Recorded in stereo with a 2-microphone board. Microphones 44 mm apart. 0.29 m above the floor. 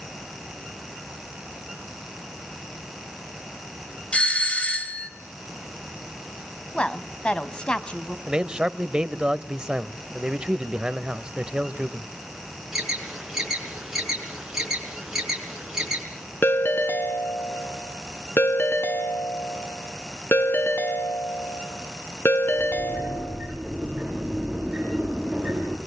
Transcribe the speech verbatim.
Well, that old statue will... The man sharply bade the dog to be silent, and they retreated behind the house, their tails drooping.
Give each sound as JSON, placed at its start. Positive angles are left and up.
{"t": 4.1, "sound": "a doorbell", "side_deg": 25, "distance_m": 2.0}
{"t": 6.7, "sound": "a woman speaking", "side_deg": 25, "distance_m": 1.7}
{"t": 8.3, "sound": "a man speaking", "side_deg": -20, "distance_m": 0.9}
{"t": 12.7, "sound": "an alarm", "side_deg": -10, "distance_m": 6.0}
{"t": 16.4, "sound": "a ringtone", "side_deg": 55, "distance_m": 1.2}
{"t": 22.5, "sound": "a sliding door", "side_deg": -10, "distance_m": 9.5}